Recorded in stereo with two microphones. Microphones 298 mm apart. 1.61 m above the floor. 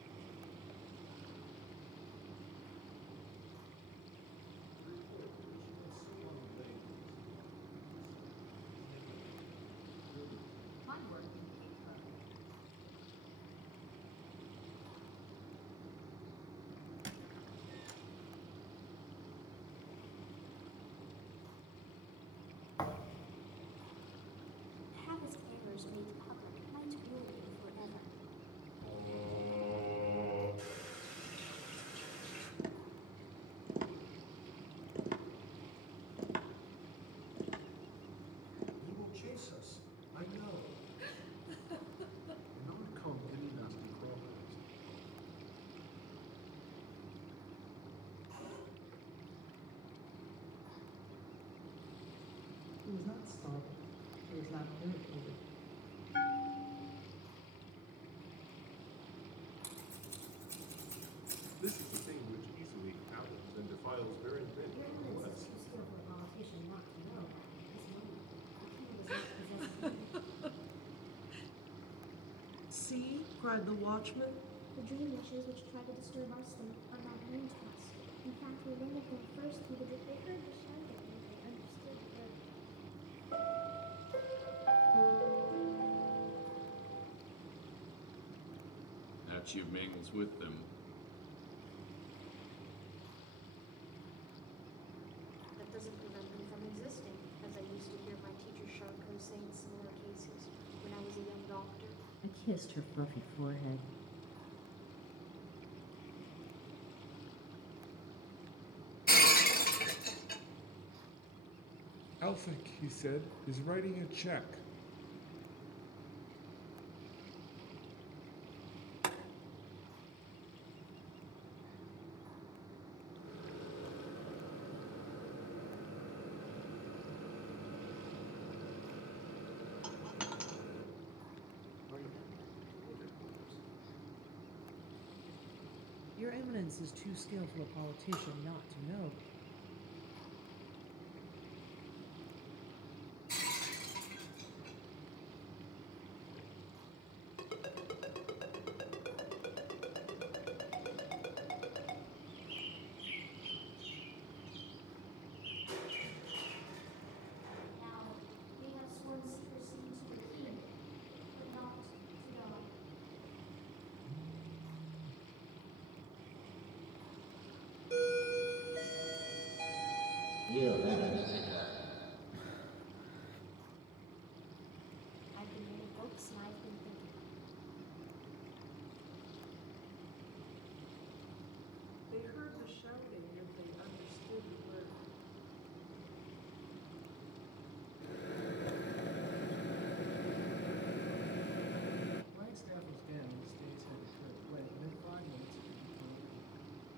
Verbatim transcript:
Made public might rule you forever. He will chase us, I know. Non con any nasty crawlers. He was not startled. He was not irritated. This is the thing which easily happens and defiles very big unless... You're still for a politician not to know at this moment. The king was not possessed. See, cried the watchman. The dream wishes which try to disturb our sleep are not known to us. In fact, we learned of them first through the dream. They heard the shouting and they understood the word. Yu mingles with them. That doesn't prevent them from existing, as I used to hear my teacher Charcot say in similar cases when I was a young doctor. I kissed her fluffy forehead. Elphick, he said, is writing a check. Your Eminence is too skillful a politician not to know. You have a visitor. I've been reading books and I've been thinking. They heard the shouting and they understood the word. Flagstaff was down and the States had occurred when within five minutes it became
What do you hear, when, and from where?
4.7 s a man speaking: 75° left (ahead or behind), 5.5 m; by 10.8 s 45° left (ahead or behind), 5 m
10.9 s a woman speaking: 70° left (ahead or behind), 1.5 m
17.1 s a squeak: 40° right (ahead or behind), 1.1 m
22.8 s a thud: 15° left (ahead or behind), 1.1 m
24.9 s a woman speaking: 80° right, 5 m
28.8 s singing: 75° left (ahead or behind), 5 m
30.6 s a running tap: 25° left (ahead or behind), 5 m
32.6 s tapping: 25° right (ahead or behind), 1.2 m
38.8 s a man speaking: 70° left (ahead or behind), 5 m
41.0 s a giggle: 30° left (ahead or behind), 1.6 m
42.6 s a man speaking: 65° right (ahead or behind), 4.5 m
48.3 s a cupboard door: 65° left (ahead or behind), 8 m
52.9 s a woman speaking: 10° left (ahead or behind), 2.5 m
56.1 s a bell: 35° left (ahead or behind), 0.7 m
59.6 s scissors: 10° left (ahead or behind), 7 m
61.6 s a man speaking: 60° right (ahead or behind), 2.5 m
64.7 s a woman speaking: 75° left (ahead or behind), 6.5 m
69.1 s a giggle: centre (ahead or behind), 1.2 m
72.7 s a woman speaking: 65° left (ahead or behind), 0.9 m
74.8 s a woman speaking: 25° right (ahead or behind), 2.5 m
80.1 s a woman speaking: 30° right (ahead or behind), 3 m
83.3 s a piano: 40° left (ahead or behind), 2.5 m
89.3 s a man speaking: 70° left (ahead or behind), 1.0 m
95.6 s a woman speaking: 5° left (ahead or behind), 4.5 m
102.2 s a woman speaking: 45° left (ahead or behind), 0.9 m
109.1 s breaking glass: 30° left (ahead or behind), 1.0 m
112.2 s a man speaking: 35° left (ahead or behind), 0.9 m
119.0 s boiling: 70° right (ahead or behind), 1.0 m
123.1 s a microwave: 80° left, 5 m
129.8 s a dropped coin: 5° right (ahead or behind), 1.4 m
131.9 s a man speaking: 5° right (ahead or behind), 3.5 m
136.2 s a woman speaking: 30° right (ahead or behind), 0.6 m
138.1 s tapping: centre (ahead or behind), 6 m
143.3 s breaking glass: 35° left (ahead or behind), 1.8 m
147.4 s a ringtone: 70° left (ahead or behind), 1.5 m
152.1 s a bird: 20° left (ahead or behind), 5.5 m
155.7 s crushing: 80° left, 5.5 m
157.8 s a woman speaking: 85° left, 6 m
164.0 s a phone buzzing: 45° right (ahead or behind), 0.8 m
167.9 s a doorbell: 25° right (ahead or behind), 4 m
172.3 s breathing: 30° right (ahead or behind), 1.9 m
175.3 s a woman speaking: 20° left (ahead or behind), 1.5 m
182.1 s a woman speaking: 70° right (ahead or behind), 4.5 m
188.0 s a microwave: 35° left (ahead or behind), 0.6 m
192.3 s a man speaking: 65° right (ahead or behind), 2 m